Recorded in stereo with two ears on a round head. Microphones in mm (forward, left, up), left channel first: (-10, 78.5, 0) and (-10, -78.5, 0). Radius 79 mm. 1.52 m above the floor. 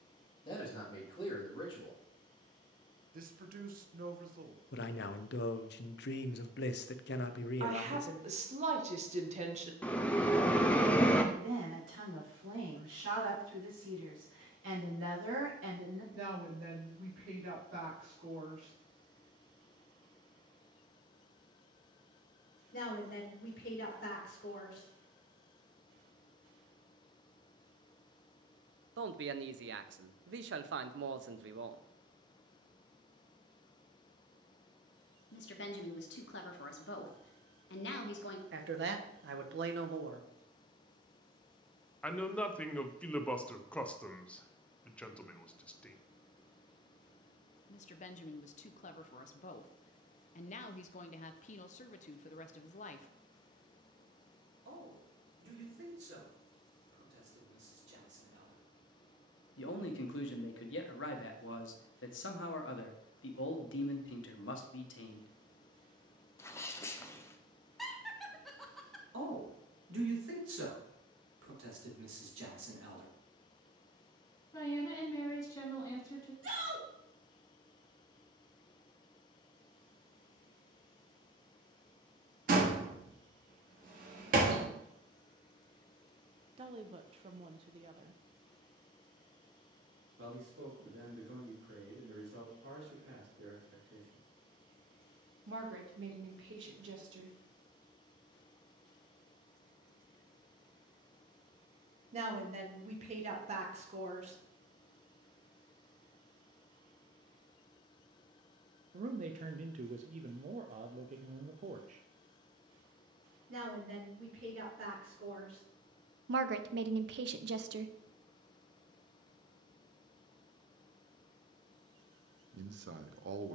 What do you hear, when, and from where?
0.5 s a man speaking: 25° left (ahead or behind), 1.9 m
3.1 s a man speaking: 55° right (ahead or behind), 0.9 m
4.7 s a man speaking: 70° left (ahead or behind), 0.6 m
7.6 s a woman speaking: 45° right (ahead or behind), 1.2 m
9.8 s a bell: 10° left (ahead or behind), 0.5 m
11.3 s a woman speaking: 85° right, 3.5 m
16.1 s a woman speaking: 80° right, 3.5 m
22.7 s a woman speaking: 50° left (ahead or behind), 1.9 m
29.0 s a man speaking: 75° right (ahead or behind), 0.6 m
35.3 s a woman speaking: 70° left (ahead or behind), 1.2 m
38.5 s a man speaking: 70° right (ahead or behind), 0.9 m
42.0 s a man speaking: 10° left (ahead or behind), 0.7 m
47.7 s a woman speaking: 40° left (ahead or behind), 0.5 m
54.6 s a man speaking: 70° right (ahead or behind), 3 m
59.6 s a man speaking: 85° left, 1.0 m
66.4 s a sneeze: 15° left (ahead or behind), 0.7 m
67.8 s laughter: centre (ahead or behind), 1.3 m
69.1 s a man speaking: 85° right, 2.5 m
74.5 s a woman speaking: 20° left (ahead or behind), 2.5 m
76.4 s a shout: 85° right, 3.5 m
82.5 s a door slam: 50° right (ahead or behind), 1.5 m
86.6 s a woman speaking: 35° right (ahead or behind), 0.7 m
90.2 s a man speaking: 70° right (ahead or behind), 3 m
95.5 s a woman speaking: 80° right, 1.7 m
102.1 s a woman speaking: 40° right (ahead or behind), 1.3 m
108.9 s a man speaking: 45° right (ahead or behind), 0.5 m
113.5 s a woman speaking: 85° right, 4 m
116.3 s a woman speaking: 70° right (ahead or behind), 0.6 m
122.5 s a man speaking: 75° right (ahead or behind), 0.7 m